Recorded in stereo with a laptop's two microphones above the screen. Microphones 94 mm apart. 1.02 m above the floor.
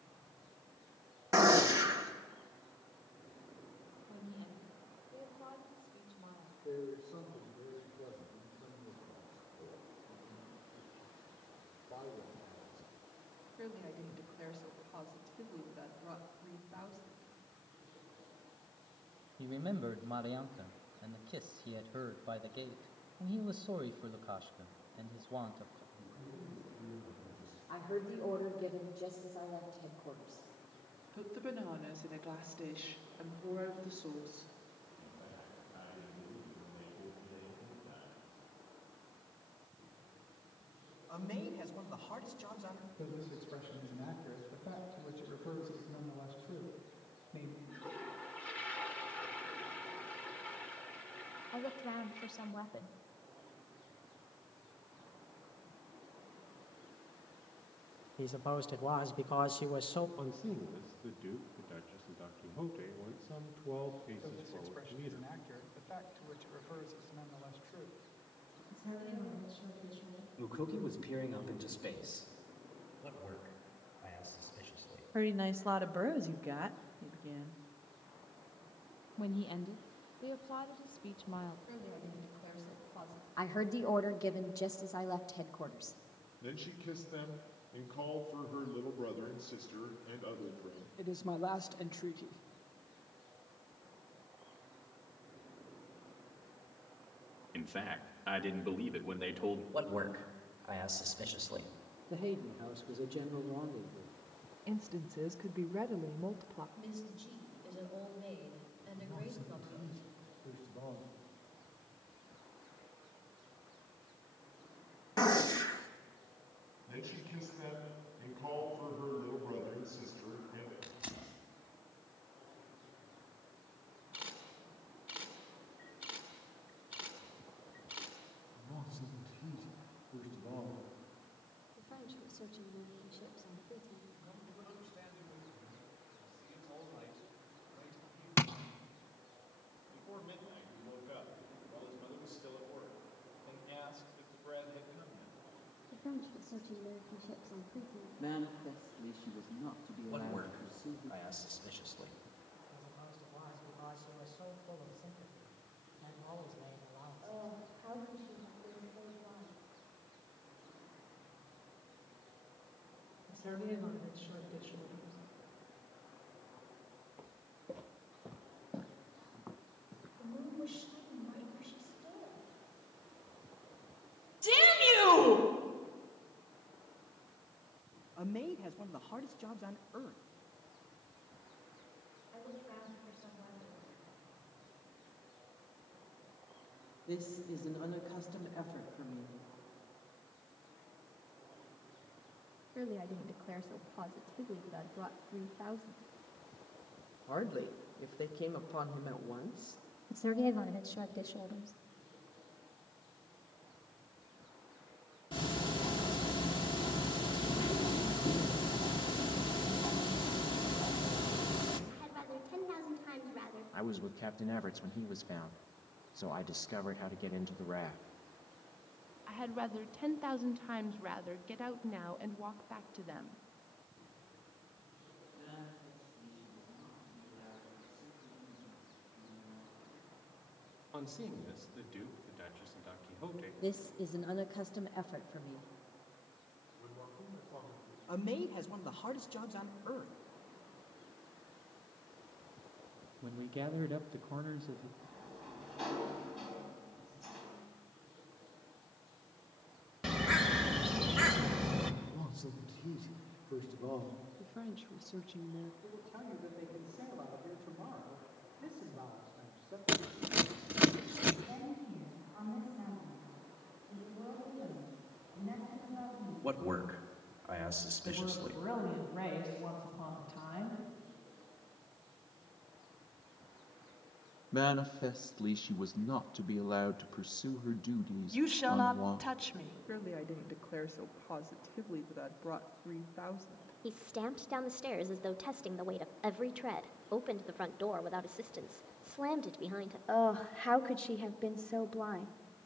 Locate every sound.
1.3 s a gunshot: 35° right (ahead or behind), 1.4 m
4.1 s a woman speaking: 65° left (ahead or behind), 4 m
6.6 s a man speaking: 75° left (ahead or behind), 3 m
13.6 s a woman speaking: 5° left (ahead or behind), 2.5 m
19.4 s a man speaking: 55° right (ahead or behind), 0.8 m
25.9 s a man speaking: 20° right (ahead or behind), 9 m
27.7 s a woman speaking: 80° left, 2.5 m
31.1 s a woman speaking: 20° right (ahead or behind), 2.0 m
35.0 s a man speaking: 50° left (ahead or behind), 6.5 m
41.1 s a man speaking: 55° left (ahead or behind), 5 m
43.0 s a man speaking: 75° left (ahead or behind), 5 m
47.7 s a toilet flushing: 15° left (ahead or behind), 1.5 m
51.5 s a woman speaking: 45° left (ahead or behind), 1.0 m
58.2 s a man speaking: 70° left (ahead or behind), 1.0 m
60.2 s a man speaking: 15° left (ahead or behind), 1.0 m
64.2 s a man speaking: 25° left (ahead or behind), 3 m
68.7 s a woman speaking: 70° left (ahead or behind), 8 m
70.4 s a man speaking: 55° left (ahead or behind), 3.5 m
73.0 s a man speaking: 25° left (ahead or behind), 6 m
75.1 s a woman speaking: 25° right (ahead or behind), 0.8 m
79.2 s a woman speaking: 60° left (ahead or behind), 0.7 m
81.7 s a woman speaking: 80° left, 5 m
83.4 s a woman speaking: 40° left (ahead or behind), 1.0 m
86.4 s a man speaking: 65° left (ahead or behind), 1.5 m
91.0 s a man speaking: 45° left (ahead or behind), 0.9 m
97.5 s a man speaking: 5° right (ahead or behind), 1.4 m
99.7 s a man speaking: 35° right (ahead or behind), 1.9 m
102.1 s a man speaking: 45° right (ahead or behind), 1.0 m
104.7 s a woman speaking: 25° right (ahead or behind), 0.7 m
106.8 s a woman speaking: centre (ahead or behind), 4 m
109.0 s a man speaking: 80° left, 3.5 m
115.2 s a gunshot: 45° left (ahead or behind), 1.3 m
116.9 s a man speaking: 25° right (ahead or behind), 7 m
120.8 s tearing paper: 15° right (ahead or behind), 3 m
124.1 s a camera shutter: 20° right (ahead or behind), 2.5 m
128.6 s a man speaking: 80° left, 5.5 m
131.8 s a woman speaking: 65° left (ahead or behind), 2.5 m
134.1 s a man speaking: 5° left (ahead or behind), 5.5 m
138.4 s tapping: 25° left (ahead or behind), 0.8 m
139.9 s a man speaking: 80° left, 5 m
145.9 s a woman speaking: 40° left (ahead or behind), 1.7 m
148.2 s a woman speaking: 55° left (ahead or behind), 1.9 m
150.1 s a man speaking: 75° left (ahead or behind), 4 m
152.7 s a man speaking: 55° left (ahead or behind), 4 m
157.2 s a woman speaking: 30° right (ahead or behind), 2.5 m
163.3 s a woman speaking: 15° left (ahead or behind), 4 m
167.2 s footsteps: 20° right (ahead or behind), 1.1 m; by 170.1 s 5° left (ahead or behind), 2 m
170.2 s a woman speaking: centre (ahead or behind), 5.5 m
174.4 s a shout: 70° left (ahead or behind), 3 m
178.2 s a man speaking: 5° left (ahead or behind), 0.8 m
182.3 s a woman speaking: 20° left (ahead or behind), 5 m
187.1 s a woman speaking: 60° left (ahead or behind), 2.5 m
192.8 s a woman speaking: 20° right (ahead or behind), 0.7 m
197.3 s a woman speaking: 55° left (ahead or behind), 1.1 m
200.1 s a woman speaking: 40° left (ahead or behind), 1.6 m
205.3 s ticking: 60° left (ahead or behind), 1.3 m
211.9 s a woman speaking: 20° right (ahead or behind), 3 m
213.7 s a man speaking: 45° left (ahead or behind), 1.0 m
219.3 s a woman speaking: 10° right (ahead or behind), 0.6 m
225.4 s a woman speaking: 10° left (ahead or behind), 9 m
230.9 s a man speaking: centre (ahead or behind), 1.8 m
233.6 s a woman speaking: 50° left (ahead or behind), 1.1 m
236.8 s a man speaking: 75° left (ahead or behind), 3.5 m
238.1 s a man speaking: 70° left (ahead or behind), 1.3 m
243.2 s a man speaking: 60° right (ahead or behind), 0.7 m
245.0 s a sliding door: centre (ahead or behind), 4 m
250.0 s a bird: 5° right (ahead or behind), 1.6 m
252.0 s a man speaking: 75° left (ahead or behind), 3.5 m
254.4 s a woman speaking: centre (ahead or behind), 0.8 m
255.8 s a man speaking: 15° right (ahead or behind), 2 m
259.9 s scissors: 20° right (ahead or behind), 0.6 m
261.4 s a woman speaking: 10° right (ahead or behind), 5.5 m
266.4 s a man speaking: 25° right (ahead or behind), 1.6 m
268.0 s a woman speaking: 70° left (ahead or behind), 6.5 m
274.5 s a woman speaking: 50° left (ahead or behind), 0.6 m
278.3 s a woman speaking: 10° left (ahead or behind), 1.7 m
279.9 s a woman speaking: 25° left (ahead or behind), 1.0 m
283.8 s a woman speaking: 10° right (ahead or behind), 0.8 m
290.1 s a woman speaking: 10° left (ahead or behind), 1.1 m